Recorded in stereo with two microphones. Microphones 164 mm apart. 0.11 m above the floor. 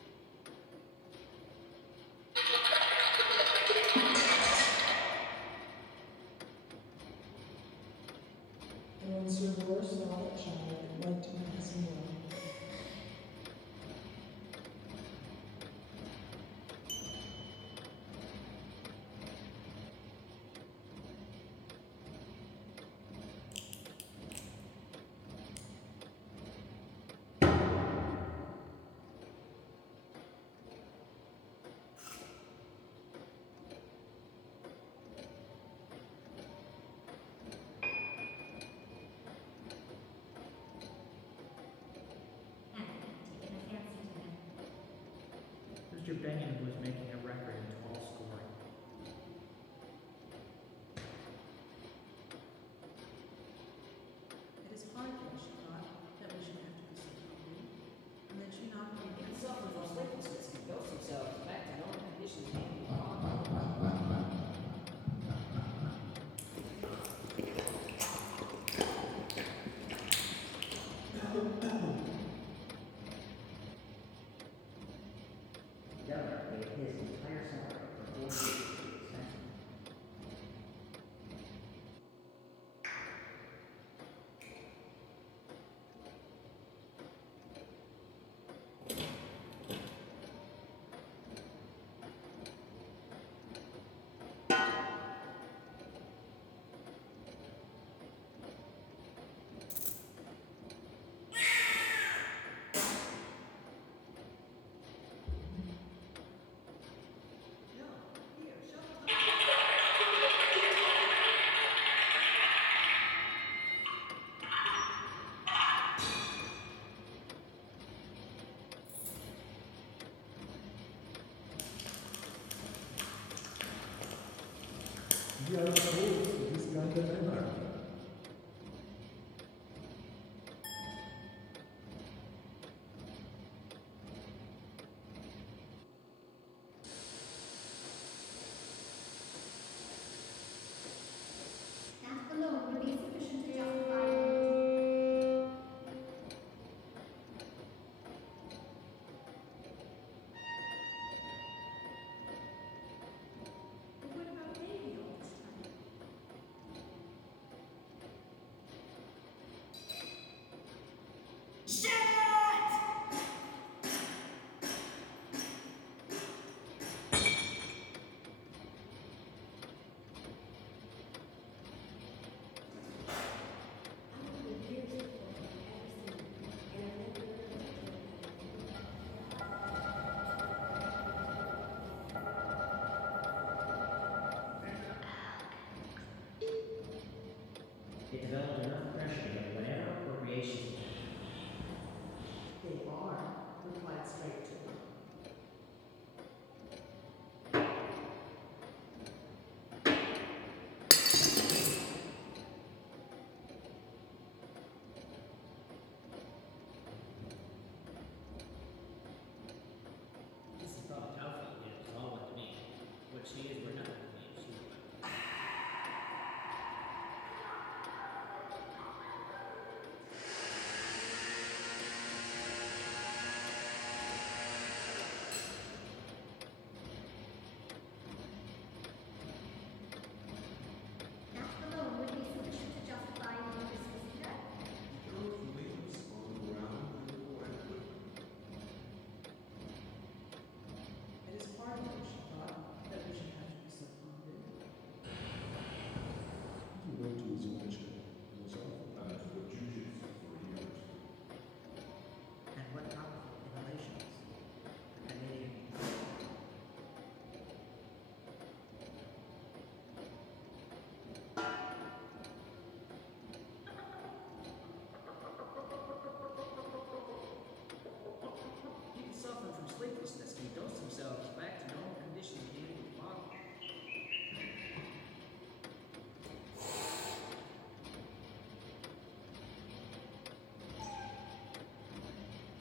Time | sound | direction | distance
2.4 | typing on a keyboard | 80° right | 0.6 m
4.0 | crumpling | 75° right (ahead or behind) | 1.7 m
9.0 | a woman speaking | 35° right (ahead or behind) | 1.7 m
12.3 | a gasp | 25° left (ahead or behind) | 1.7 m
16.9 | a clink | 55° left (ahead or behind) | 1.3 m
23.5 | a crack | 5° right (ahead or behind) | 0.6 m
27.4 | a door slam | 45° right (ahead or behind) | 1.4 m
32.0 | chewing | 5° right (ahead or behind) | 1.1 m
37.8 | a piano | 5° left (ahead or behind) | 2 m
42.7 | a woman speaking | 10° left (ahead or behind) | 1.7 m
45.9 | a man speaking | 10° left (ahead or behind) | 1.2 m
51.0 | a gunshot | 5° left (ahead or behind) | 0.7 m
54.6 | a woman speaking | 25° left (ahead or behind) | 1.2 m
59.2 | a man speaking | 10° right (ahead or behind) | 2.5 m
62.5 | laughter | 20° right (ahead or behind) | 1.2 m
66.4 | chewing | 55° right (ahead or behind) | 0.8 m
71.1 | a cough | 15° left (ahead or behind) | 1.4 m
76.0 | a man speaking | 20° left (ahead or behind) | 2.0 m
78.3 | chewing | 15° left (ahead or behind) | 1.4 m
82.8 | a clap | 50° right (ahead or behind) | 2 m
84.4 | a finger snap | 50° left (ahead or behind) | 2.5 m
88.8 | a rattle | 50° right (ahead or behind) | 0.7 m
94.5 | a snare drum | 50° right (ahead or behind) | 0.7 m
99.7 | a dropped coin | 30° right (ahead or behind) | 0.5 m
101.3 | a baby crying | 55° right (ahead or behind) | 1.4 m
102.7 | a clap | 40° right (ahead or behind) | 1.9 m
105.3 | a splash | 5° left (ahead or behind) | 0.7 m
107.7 | a man speaking | 25° right (ahead or behind) | 1.5 m
109.1 | typing on a keyboard | 55° right (ahead or behind) | 1.3 m
116.0 | breaking glass | 45° left (ahead or behind) | 2.5 m
118.8 | keys jangling | 35° left (ahead or behind) | 1.3 m
121.6 | frying | 60° left (ahead or behind) | 0.8 m
125.4 | a man speaking | centre (ahead or behind) | 2.0 m
130.6 | a clink | centre (ahead or behind) | 2.5 m
136.8 | a hiss | 75° left (ahead or behind) | 0.6 m
142.0 | a woman speaking | 60° right (ahead or behind) | 2.5 m
143.5 | a violin | 50° left (ahead or behind) | 0.7 m
150.3 | a trumpet | 25° left (ahead or behind) | 1.9 m
154.0 | a woman speaking | 15° left (ahead or behind) | 1.4 m
159.7 | a bell | 70° left (ahead or behind) | 2 m
161.7 | a shout | 5° left (ahead or behind) | 1.1 m
163.1 | a rattle | 60° left (ahead or behind) | 1.3 m
167.1 | breaking glass | 15° left (ahead or behind) | 0.7 m
172.7 | a drawer | 20° right (ahead or behind) | 2.5 m
174.1 | a woman speaking | 45° left (ahead or behind) | 2 m
178.7 | tapping | 70° right (ahead or behind) | 1.7 m
185.0 | whispering | 5° right (ahead or behind) | 1.1 m
186.4 | a cowbell | 35° right (ahead or behind) | 1.9 m
188.1 | a man speaking | 40° left (ahead or behind) | 1.6 m
190.8 | a bird | 45° right (ahead or behind) | 0.9 m
192.6 | a woman speaking | 30° right (ahead or behind) | 2.5 m
197.5 | hammering | 25° right (ahead or behind) | 0.6 m
200.9 | breaking glass | 80° left | 0.7 m
206.7 | a zipper | 5° left (ahead or behind) | 1.5 m
210.6 | a man speaking | 35° right (ahead or behind) | 1.3 m
215.0 | breathing | 15° left (ahead or behind) | 0.7 m
217.2 | laughter | 10° right (ahead or behind) | 2 m
220.0 | a blender | 65° left (ahead or behind) | 2.5 m
225.3 | cutlery clinking | 65° right (ahead or behind) | 1.7 m
231.3 | a woman speaking | 5° right (ahead or behind) | 1.7 m
234.9 | a man speaking | 10° left (ahead or behind) | 2 m
241.3 | a woman speaking | 25° left (ahead or behind) | 1.7 m
245.0 | a bird | 75° right (ahead or behind) | 0.9 m
246.7 | a man speaking | centre (ahead or behind) | 1.6 m
248.9 | a man speaking | 40° left (ahead or behind) | 2 m
252.5 | a man speaking | 5° left (ahead or behind) | 1.5 m
255.7 | a whoosh | 20° left (ahead or behind) | 3 m
261.4 | a snare drum | 5° right (ahead or behind) | 1.9 m
263.7 | laughter | 10° left (ahead or behind) | 1.4 m
268.9 | a man speaking | 5° right (ahead or behind) | 1.1 m
273.3 | a bird | 70° left (ahead or behind) | 0.8 m
276.2 | a hiss | 70° right (ahead or behind) | 0.7 m
280.8 | a cat meowing | 20° right (ahead or behind) | 1.5 m